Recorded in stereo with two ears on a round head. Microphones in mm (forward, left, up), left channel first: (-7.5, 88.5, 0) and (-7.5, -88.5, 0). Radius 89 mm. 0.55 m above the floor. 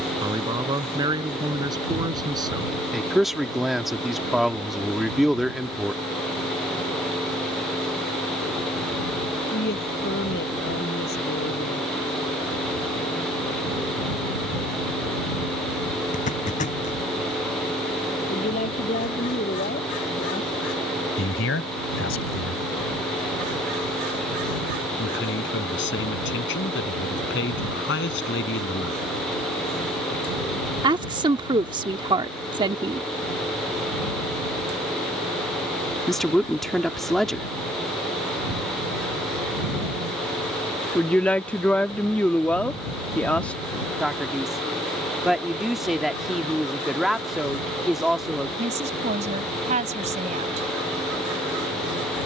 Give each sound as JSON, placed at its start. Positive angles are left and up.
{"t": 0.2, "sound": "a man speaking", "side_deg": -20}
{"t": 2.9, "sound": "a man speaking", "side_deg": 0}
{"t": 9.5, "sound": "a woman speaking", "side_deg": 50}
{"t": 16.1, "sound": "a zipper", "side_deg": 40}
{"t": 18.3, "sound": "a woman speaking", "side_deg": 40}
{"t": 21.2, "sound": "a man speaking", "side_deg": 65}
{"t": 25.0, "sound": "a man speaking", "side_deg": 65}
{"t": 30.8, "sound": "a woman speaking", "side_deg": -25}
{"t": 36.1, "sound": "a woman speaking", "side_deg": 0}
{"t": 41.0, "sound": "a woman speaking", "side_deg": 5}
{"t": 44.0, "sound": "a man speaking", "side_deg": 0}
{"t": 48.6, "sound": "a woman speaking", "side_deg": -35}